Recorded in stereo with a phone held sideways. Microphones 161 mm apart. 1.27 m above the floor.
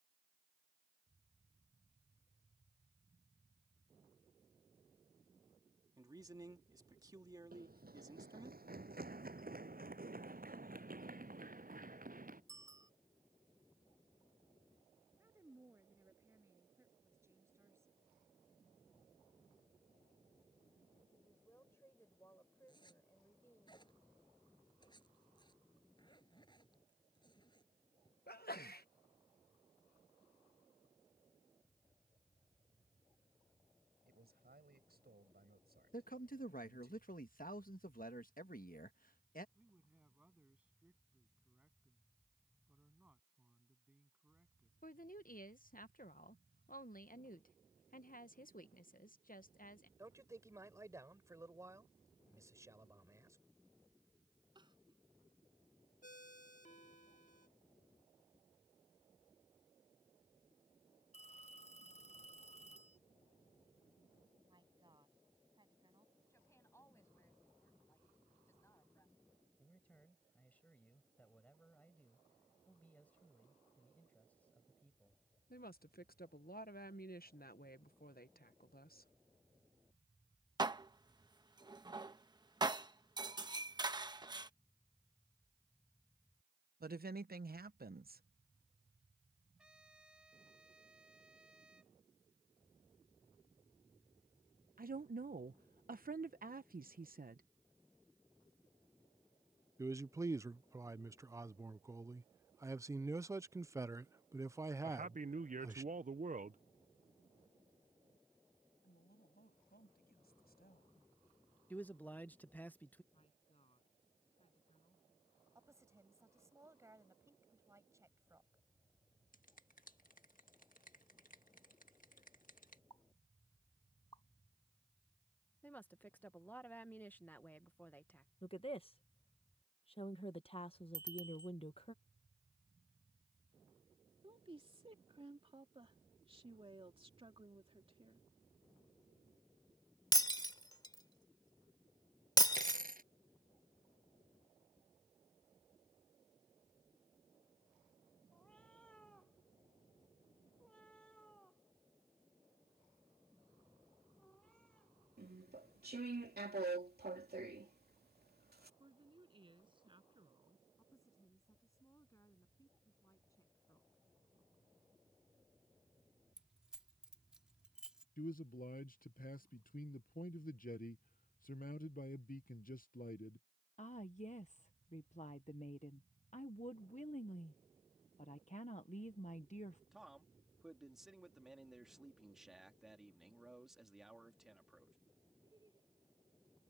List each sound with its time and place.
6.0 s a man speaking: 25° right (ahead or behind)
7.5 s running footsteps: 65° right (ahead or behind); by 12.4 s 60° right (ahead or behind)
12.5 s a bicycle bell: 20° right (ahead or behind)
15.2 s a woman speaking: 15° right (ahead or behind)
21.1 s a woman speaking: 15° left (ahead or behind)
22.7 s a zipper: 30° left (ahead or behind)
28.3 s a sneeze: 75° left (ahead or behind)
34.0 s a man speaking: 80° right
35.9 s a man speaking: 60° left (ahead or behind)
39.5 s a man speaking: 10° right (ahead or behind)
44.8 s a woman speaking: 60° left (ahead or behind)
50.0 s a man speaking: 20° right (ahead or behind)
54.5 s crying: 30° right (ahead or behind)
56.0 s a ringtone: 50° left (ahead or behind)
61.1 s a phone ringing: 45° left (ahead or behind)
64.5 s a woman speaking: 30° right (ahead or behind)
66.3 s a woman speaking: 15° left (ahead or behind)
69.6 s a man speaking: 10° left (ahead or behind)
75.5 s a woman speaking: 70° left (ahead or behind)
80.6 s dishes clattering: 25° right (ahead or behind)
86.8 s a woman speaking: 70° right (ahead or behind)
89.6 s a trumpet: 5° right (ahead or behind)
94.8 s a woman speaking: 65° right (ahead or behind)
99.8 s a man speaking: 20° right (ahead or behind)
104.8 s a man speaking: 55° right (ahead or behind)
108.8 s a woman speaking: 75° left (ahead or behind)
111.7 s a man speaking: 10° left (ahead or behind)
113.1 s a woman speaking: 40° left (ahead or behind)
115.5 s a woman speaking: 20° right (ahead or behind)
119.3 s a finger snap: 60° left (ahead or behind)
122.9 s a pop: 35° left (ahead or behind)
125.6 s a woman speaking: 10° left (ahead or behind)
128.4 s a woman speaking: 35° left (ahead or behind)
130.9 s a bicycle bell: 30° left (ahead or behind)
134.2 s a woman speaking: 35° right (ahead or behind)
140.1 s breaking glass: 25° left (ahead or behind)
142.6 s a dropped coin: 60° right (ahead or behind)
148.3 s a cat meowing: 5° left (ahead or behind)
155.2 s chewing: 80° right
158.8 s a woman speaking: 30° right (ahead or behind)
160.8 s a woman speaking: 20° left (ahead or behind)
166.4 s keys jangling: 5° right (ahead or behind)
168.2 s a man speaking: 60° left (ahead or behind)
173.8 s a woman speaking: 50° left (ahead or behind)
179.9 s a man speaking: 5° right (ahead or behind)
185.4 s laughter: 25° right (ahead or behind)